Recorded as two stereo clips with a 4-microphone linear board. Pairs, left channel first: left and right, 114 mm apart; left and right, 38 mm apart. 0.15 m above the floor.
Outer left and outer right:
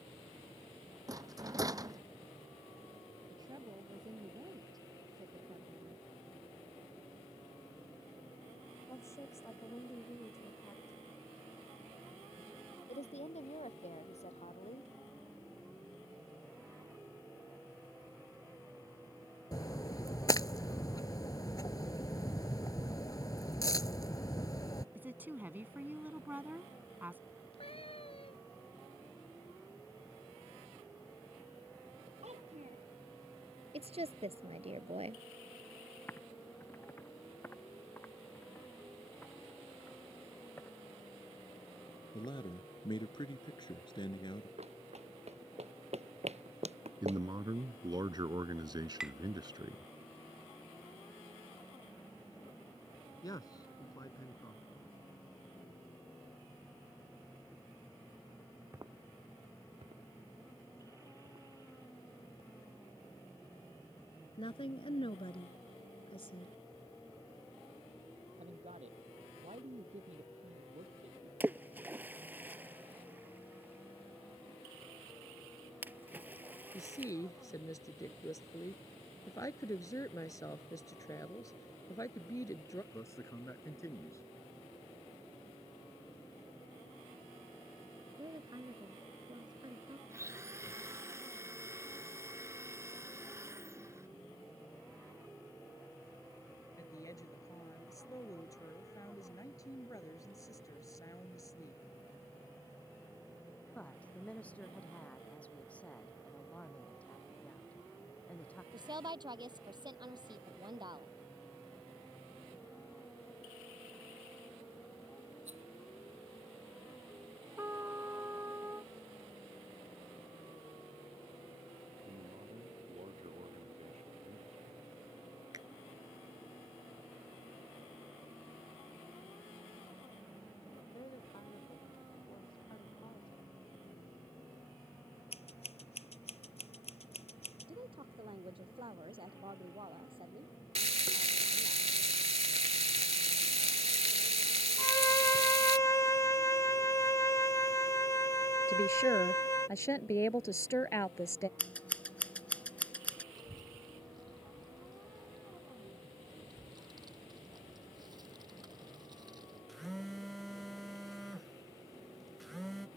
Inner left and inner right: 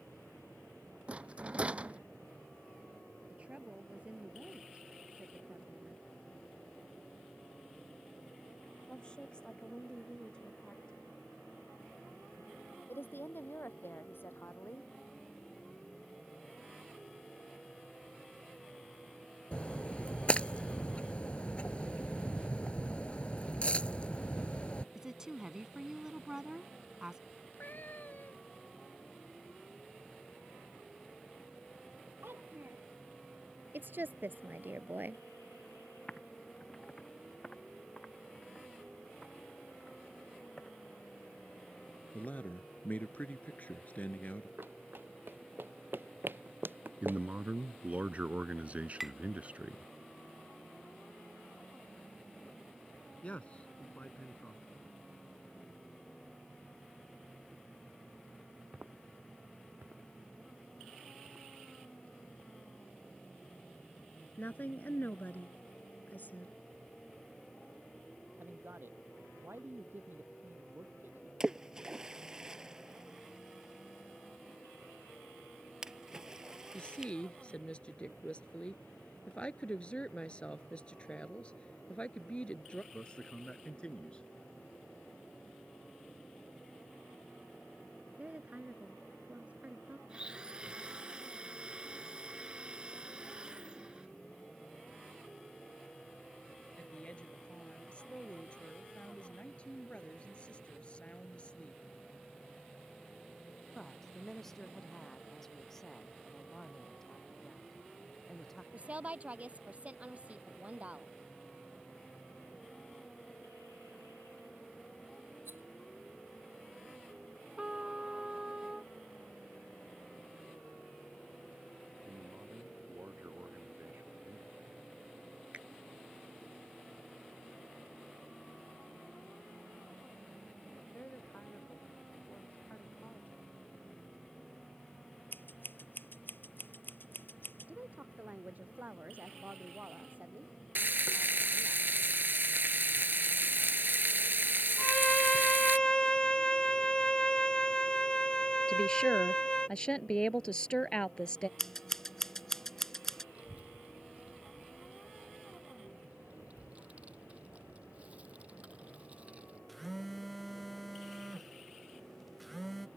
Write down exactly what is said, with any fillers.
The trouble was in the way, said the clever. Love shakes like a windy reed to a park. It is the end of your affair, he said haughtily. Is it too heavy for you, little brother? Asked. It's just this, my dear boy. The ladder made a pretty picture standing out. In the modern, larger organization of industry. Yeah, it's by Pencroft. Nothing and nobody, I said. Having got it, why do you give me the kind of work to do? You see, said Mister Dick wistfully, if I could exert myself, Mister Travels, if I could beat a drum... Thus the combat continues. Where is Iredale? Well, I thought... At the edge of the pond, the slow-road turtle found his nineteen brothers and sisters sound asleep. But the minister had had, as we've said, an alarming attack of gout, and the tuck... The sale by druggists were sent on receipt of one dollar. The language of flowers, as Bogglewalla said me. To be sure, I shan't be able to stir out this day.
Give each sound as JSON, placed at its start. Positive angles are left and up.
{"t": 1.1, "sound": "a rattle", "side_deg": -35}
{"t": 3.3, "sound": "a woman speaking", "side_deg": -35}
{"t": 8.9, "sound": "a woman speaking", "side_deg": 25}
{"t": 12.9, "sound": "a woman speaking", "side_deg": 75}
{"t": 19.5, "sound": "a splash", "side_deg": 35}
{"t": 24.9, "sound": "a woman speaking", "side_deg": -15}
{"t": 27.3, "sound": "a cat meowing", "side_deg": 55}
{"t": 32.2, "sound": "a child speaking", "side_deg": -75}
{"t": 33.7, "sound": "a woman speaking", "side_deg": -65}
{"t": 36.1, "sound": "typing on a keyboard", "side_deg": 20}
{"t": 42.1, "sound": "a man speaking", "side_deg": 45}
{"t": 44.6, "sound": "running footsteps", "side_deg": -70}
{"t": 47.0, "sound": "a man speaking", "side_deg": -40}
{"t": 49.0, "sound": "tapping", "side_deg": -5}
{"t": 53.2, "sound": "a man speaking", "side_deg": 35}
{"t": 58.7, "sound": "footsteps", "side_deg": -25}
{"t": 64.4, "sound": "a woman speaking", "side_deg": 50}
{"t": 68.4, "sound": "a man speaking", "side_deg": -75}
{"t": 71.4, "sound": "a splash", "side_deg": -20}
{"t": 76.7, "sound": "a woman speaking", "side_deg": 30}
{"t": 82.9, "sound": "a man speaking", "side_deg": 25}
{"t": 88.2, "sound": "a woman speaking", "side_deg": -40}
{"t": 90.1, "sound": "a blender", "side_deg": -25}
{"t": 96.8, "sound": "a woman speaking", "side_deg": 30}
{"t": 103.8, "sound": "a woman speaking", "side_deg": 10}
{"t": 108.7, "sound": "a woman speaking", "side_deg": -40}
{"t": 115.5, "sound": "a rattle", "side_deg": -85}
{"t": 117.6, "sound": "a trumpet", "side_deg": -20}
{"t": 122.0, "sound": "a man speaking", "side_deg": -75}
{"t": 125.5, "sound": "a finger snap", "side_deg": -35}
{"t": 130.9, "sound": "a woman speaking", "side_deg": 45}
{"t": 135.3, "sound": "scissors", "side_deg": 65}
{"t": 137.7, "sound": "a woman speaking", "side_deg": -50}
{"t": 140.8, "sound": "frying", "side_deg": -65}
{"t": 144.8, "sound": "a violin", "side_deg": 25}
{"t": 148.7, "sound": "a woman speaking", "side_deg": 25}
{"t": 151.6, "sound": "scissors", "side_deg": 10}
{"t": 153.3, "sound": "a child speaking", "side_deg": -40}
{"t": 159.7, "sound": "a phone buzzing", "side_deg": 0}